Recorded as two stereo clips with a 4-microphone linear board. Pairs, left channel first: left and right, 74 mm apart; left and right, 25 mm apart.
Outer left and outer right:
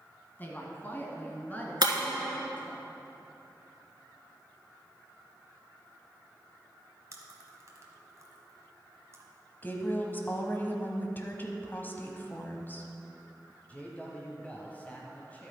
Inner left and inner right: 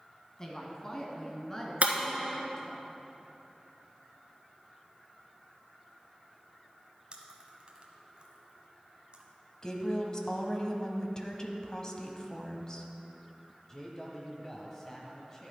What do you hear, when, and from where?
0.4 s a woman speaking: 25° left (ahead or behind), 1.4 m; by 2.8 s 20° left (ahead or behind), 3 m
1.8 s breaking glass: 70° right (ahead or behind), 1.3 m
7.1 s chewing: 45° right (ahead or behind), 1.3 m
9.6 s a woman speaking: 30° left (ahead or behind), 1.0 m
13.7 s a man speaking: 20° left (ahead or behind), 1.1 m